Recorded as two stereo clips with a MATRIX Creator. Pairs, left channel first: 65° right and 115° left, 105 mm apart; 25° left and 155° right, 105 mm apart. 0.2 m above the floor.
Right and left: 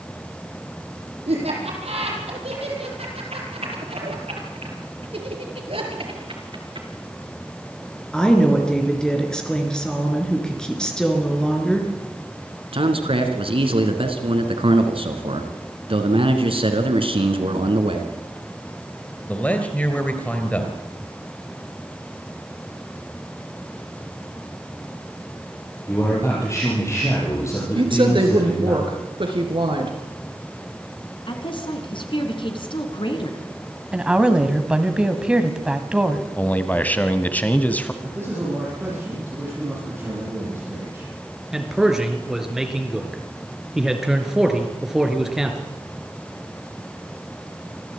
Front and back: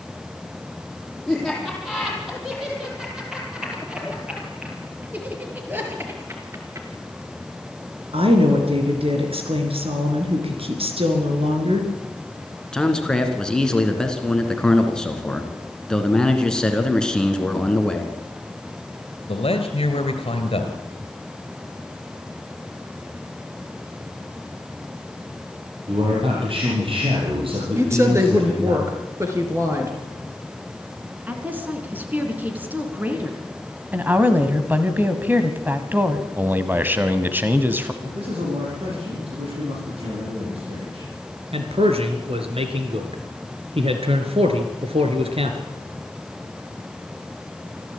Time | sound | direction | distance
1.3 | laughter | 115° left | 8.5 m
8.1 | a woman speaking | 150° right | 3.5 m
12.7 | a man speaking | 105° left | 2.5 m
19.3 | a man speaking | 10° left | 3 m
25.9 | a man speaking | 130° right | 5 m
27.8 | a woman speaking | 145° left | 3.5 m
31.3 | a woman speaking | 85° right | 2.5 m
33.9 | a woman speaking | straight behind | 1.6 m
36.4 | a man speaking | 115° right | 1.1 m
38.0 | a man speaking | straight behind | 9 m
41.5 | a man speaking | 160° right | 2.5 m